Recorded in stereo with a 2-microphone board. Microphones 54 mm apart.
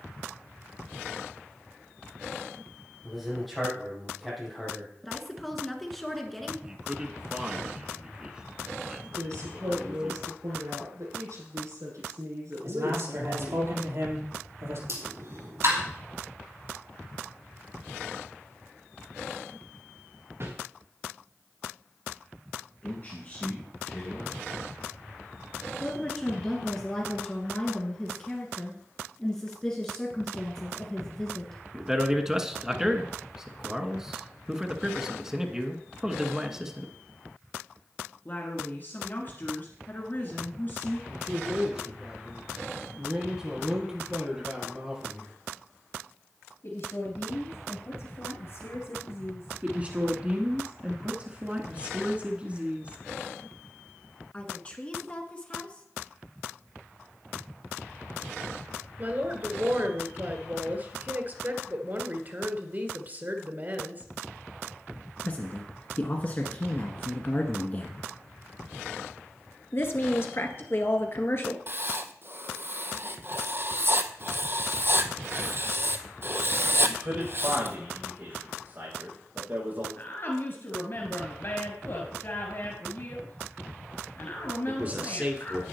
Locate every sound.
3.0 s a man speaking: centre (ahead or behind), 5.5 m
5.0 s a woman speaking: 5° left (ahead or behind), 1.7 m
6.7 s a man speaking: 15° right (ahead or behind), 1.6 m
9.2 s a woman speaking: 75° right (ahead or behind), 5.5 m
12.6 s a man speaking: 55° right (ahead or behind), 5 m
14.9 s a pop: 60° right (ahead or behind), 3.5 m
20.4 s a whoosh: 50° right (ahead or behind), 4.5 m
22.8 s a man speaking: 30° left (ahead or behind), 2.5 m
25.8 s a woman speaking: 15° left (ahead or behind), 2 m
31.7 s a man speaking: 10° right (ahead or behind), 1.2 m
38.2 s a woman speaking: 40° left (ahead or behind), 1.7 m
41.1 s a man speaking: 10° right (ahead or behind), 3.5 m
46.6 s a woman speaking: 50° left (ahead or behind), 2.5 m
49.6 s a woman speaking: 25° right (ahead or behind), 1.1 m
54.3 s a woman speaking: 25° left (ahead or behind), 1.6 m
59.0 s a woman speaking: 40° right (ahead or behind), 1.4 m
65.2 s a man speaking: 30° left (ahead or behind), 1.2 m
69.7 s a woman speaking: 50° left (ahead or behind), 1.7 m
71.7 s writing: 45° right (ahead or behind), 0.8 m
76.9 s a man speaking: 35° right (ahead or behind), 6.5 m
80.0 s a woman speaking: 45° left (ahead or behind), 2.5 m
84.7 s a man speaking: 30° right (ahead or behind), 1.4 m